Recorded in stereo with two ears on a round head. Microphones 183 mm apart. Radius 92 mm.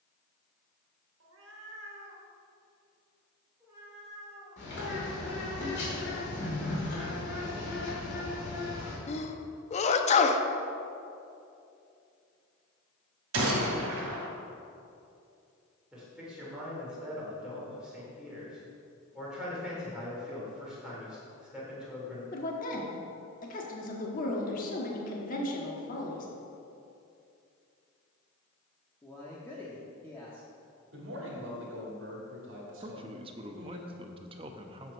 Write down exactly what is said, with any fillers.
Just fix your mind instead on the dome of Saint Peter's, or try to fancy how you'll feel the first time you s- step into a gran. But what then? The customs of the world are so many conventional follies. Why, goody, he asked. Good morning, lovely Goldenberg, replied the snow. Hercules would have liked them to tell him how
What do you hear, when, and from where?
1.2 s a cat meowing: 70° right (ahead or behind), 1.2 m; by 4.6 s centre (ahead or behind), 1.9 m
4.6 s a bird: 60° left (ahead or behind), 2.5 m
9.1 s a sneeze: 35° left (ahead or behind), 0.6 m
13.3 s a gunshot: 80° right, 1.5 m
15.9 s a man speaking: 5° right (ahead or behind), 3 m
22.3 s a woman speaking: 40° left (ahead or behind), 1.2 m
29.0 s a man speaking: 10° left (ahead or behind), 0.9 m
30.9 s a man speaking: 65° right (ahead or behind), 1.7 m
32.8 s a man speaking: 25° right (ahead or behind), 0.6 m